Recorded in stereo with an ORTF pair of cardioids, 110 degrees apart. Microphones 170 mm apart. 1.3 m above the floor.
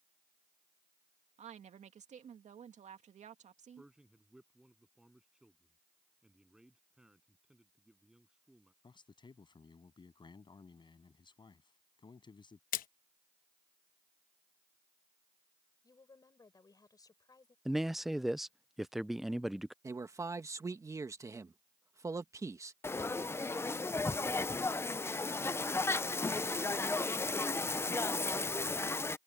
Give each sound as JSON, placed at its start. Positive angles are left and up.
{"t": 1.4, "sound": "a woman speaking", "azimuth_deg": -45}
{"t": 3.8, "sound": "a man speaking", "azimuth_deg": -5}
{"t": 8.8, "sound": "a man speaking", "azimuth_deg": 25}
{"t": 12.7, "sound": "a splash", "azimuth_deg": 55}
{"t": 15.8, "sound": "a woman speaking", "azimuth_deg": 20}
{"t": 17.6, "sound": "a man speaking", "azimuth_deg": 0}
{"t": 19.8, "sound": "a man speaking", "azimuth_deg": -20}
{"t": 22.8, "sound": "frying", "azimuth_deg": 15}